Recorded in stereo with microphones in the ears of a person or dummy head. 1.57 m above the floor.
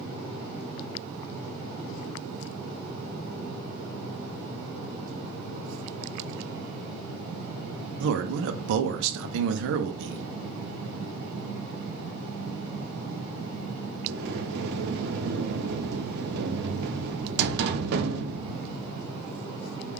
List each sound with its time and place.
8.0 s a man speaking: 65° right (ahead or behind), 0.5 m
14.1 s a sliding door: 60° right (ahead or behind), 0.7 m